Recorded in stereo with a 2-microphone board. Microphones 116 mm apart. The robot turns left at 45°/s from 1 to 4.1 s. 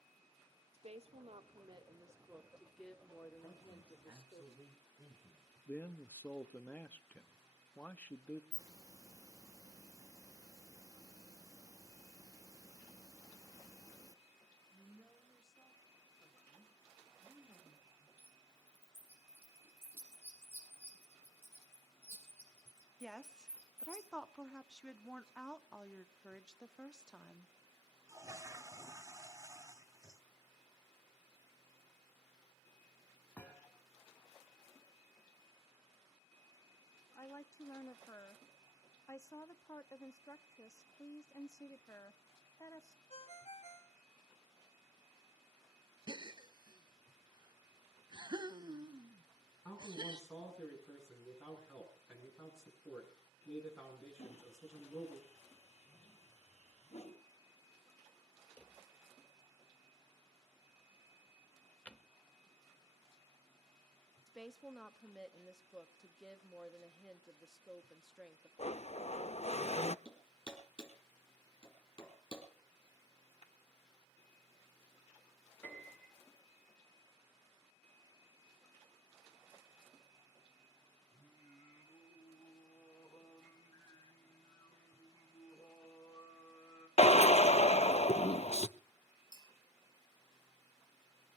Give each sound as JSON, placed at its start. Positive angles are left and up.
{"t": 0.7, "sound": "a woman speaking", "azimuth_deg": -105, "distance_m": 1.3}
{"t": 3.4, "sound": "a man speaking", "azimuth_deg": 5, "distance_m": 5.0}
{"t": 5.7, "sound": "a man speaking", "side_deg": 15, "distance_m": 0.8}
{"t": 8.5, "sound": "a hiss", "side_deg": -30, "distance_m": 0.6}
{"t": 14.7, "sound": "a woman speaking", "side_deg": 0, "distance_m": 3.0}
{"t": 18.2, "sound": "a bird", "side_deg": -20, "distance_m": 8.0}
{"t": 23.0, "sound": "a woman speaking", "side_deg": 5, "distance_m": 0.8}
{"t": 28.1, "sound": "a toilet flushing", "side_deg": -25, "distance_m": 1.0}
{"t": 33.4, "sound": "a thud", "side_deg": 15, "distance_m": 4.0}
{"t": 37.1, "sound": "a woman speaking", "side_deg": 30, "distance_m": 0.6}
{"t": 43.1, "sound": "a ringtone", "side_deg": 70, "distance_m": 1.9}
{"t": 46.1, "sound": "a gasp", "side_deg": -40, "distance_m": 0.6}
{"t": 49.6, "sound": "a man speaking", "side_deg": 5, "distance_m": 7.0}
{"t": 54.2, "sound": "a whoosh", "side_deg": 70, "distance_m": 3.5}
{"t": 58.6, "sound": "a drawer", "side_deg": 10, "distance_m": 1.2}
{"t": 64.3, "sound": "a woman speaking", "side_deg": 5, "distance_m": 0.9}
{"t": 68.6, "sound": "a blender", "side_deg": 65, "distance_m": 0.5}
{"t": 70.0, "sound": "hammering", "side_deg": 45, "distance_m": 5.5}
{"t": 73.4, "sound": "a clap", "side_deg": 65, "distance_m": 3.5}
{"t": 75.6, "sound": "a piano", "side_deg": 15, "distance_m": 7.5}
{"t": 81.1, "sound": "singing", "side_deg": 25, "distance_m": 5.5}
{"t": 87.0, "sound": "a drill", "side_deg": 65, "distance_m": 0.6}
{"t": 89.3, "sound": "a bell", "side_deg": -40, "distance_m": 4.5}